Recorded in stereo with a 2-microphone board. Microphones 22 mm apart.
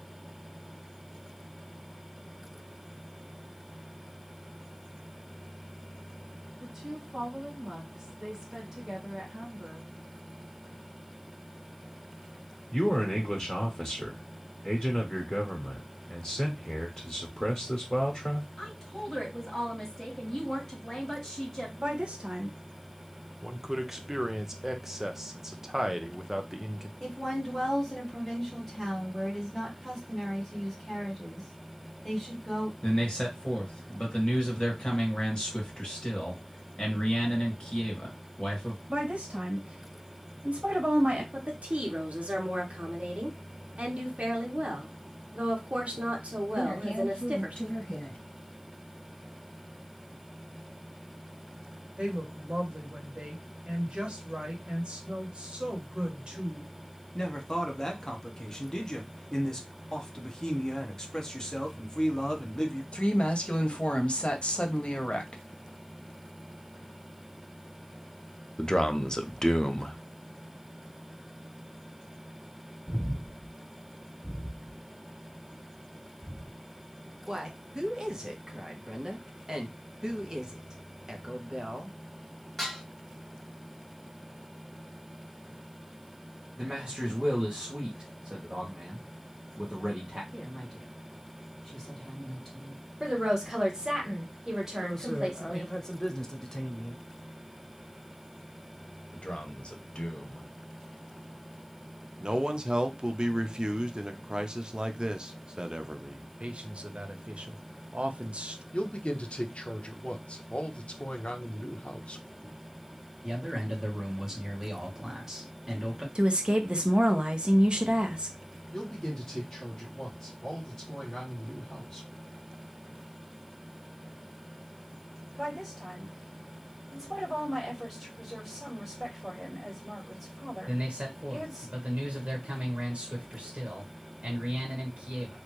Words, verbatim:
The two following months they spent together at Hamburg. You are an English officer, agent of your government, and sent here to suppress this Wildtrap? I told her it was all a mistake and you weren't to blame, but she just... By this time, one could experience excess and satiety without the incon... If one dwells in a provincial town where it is not customary to use carriages, they should go... Then they set forth, but the news of their coming ran swifter still, and Rhiannon and Kieva, wife of... By this time, in spite of all my... But the tea roses are more accommodating, and do fairly well, though of course not so well as in a stiffer to her head. They looked lovely when baked, and just right, and smelled so good too. Never thought of that complication, did you? In this off to Bohemia and express yourself and free love and live your... Three masculine forms sat suddenly erect. The drums of doom. Why, who is it? Cried Brenda. And who is it? Echoed Belle. The master's will is sweet, said the dog man, with a ready tap. Here, my dear, she said, handing it to me. For the rose-colored satin, he returned Sir, complacently. I have had some business to detain me. The drums of doom. No one's help will be refused in a crisis like this, said Everly. Patience of that official. Often you'll begin to take charge at once of all that's going on in the new house. The other end of the room was nearly all glass, and open. To escape this moralizing, you should ask. You'll begin to take charge at once of all that's going on in the new house. By this time, in spite of all my efforts to preserve some respect for him as Margaret's father... Then they set forth, but the news of their coming ran swifter still, and Rhiannon and Kieva,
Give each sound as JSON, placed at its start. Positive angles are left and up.
{"t": 6.6, "sound": "a woman speaking", "side_deg": -20, "distance_m": 1.6}
{"t": 12.7, "sound": "a man speaking", "side_deg": 15, "distance_m": 0.8}
{"t": 18.6, "sound": "a woman speaking", "side_deg": 15, "distance_m": 2.0}
{"t": 21.8, "sound": "a woman speaking", "side_deg": -60, "distance_m": 0.9}
{"t": 23.4, "sound": "a man speaking", "side_deg": -15, "distance_m": 0.6}
{"t": 27.0, "sound": "a woman speaking", "side_deg": 5, "distance_m": 2.5}
{"t": 32.8, "sound": "a man speaking", "side_deg": 50, "distance_m": 2.0}
{"t": 38.9, "sound": "a woman speaking", "side_deg": -85, "distance_m": 1.4}
{"t": 41.3, "sound": "a woman speaking", "side_deg": -85, "distance_m": 1.1}
{"t": 46.5, "sound": "a woman speaking", "side_deg": 45, "distance_m": 2.0}
{"t": 52.0, "sound": "a woman speaking", "side_deg": -50, "distance_m": 1.3}
{"t": 57.1, "sound": "a man speaking", "side_deg": 30, "distance_m": 0.9}
{"t": 62.9, "sound": "a woman speaking", "side_deg": 60, "distance_m": 0.7}
{"t": 68.6, "sound": "a man speaking", "side_deg": 30, "distance_m": 0.5}
{"t": 72.9, "sound": "breathing", "side_deg": -20, "distance_m": 1.3}
{"t": 77.3, "sound": "a woman speaking", "side_deg": -30, "distance_m": 0.9}
{"t": 82.6, "sound": "dishes clattering", "side_deg": 5, "distance_m": 1.3}
{"t": 86.6, "sound": "a man speaking", "side_deg": -25, "distance_m": 1.0}
{"t": 90.3, "sound": "a woman speaking", "side_deg": 10, "distance_m": 1.9}
{"t": 93.0, "sound": "a woman speaking", "side_deg": -25, "distance_m": 1.4}
{"t": 94.8, "sound": "a man speaking", "side_deg": 25, "distance_m": 0.8}
{"t": 99.1, "sound": "a man speaking", "side_deg": 55, "distance_m": 0.8}
{"t": 102.2, "sound": "a man speaking", "side_deg": -40, "distance_m": 0.5}
{"t": 106.4, "sound": "a man speaking", "side_deg": -60, "distance_m": 0.5}
{"t": 108.7, "sound": "a man speaking", "side_deg": 65, "distance_m": 0.6}
{"t": 113.2, "sound": "a man speaking", "side_deg": -15, "distance_m": 1.3}
{"t": 116.2, "sound": "a woman speaking", "side_deg": -45, "distance_m": 0.8}
{"t": 118.7, "sound": "a man speaking", "side_deg": 15, "distance_m": 1.8}
{"t": 125.4, "sound": "a woman speaking", "side_deg": 0, "distance_m": 2.0}
{"t": 130.7, "sound": "a man speaking", "side_deg": -75, "distance_m": 1.1}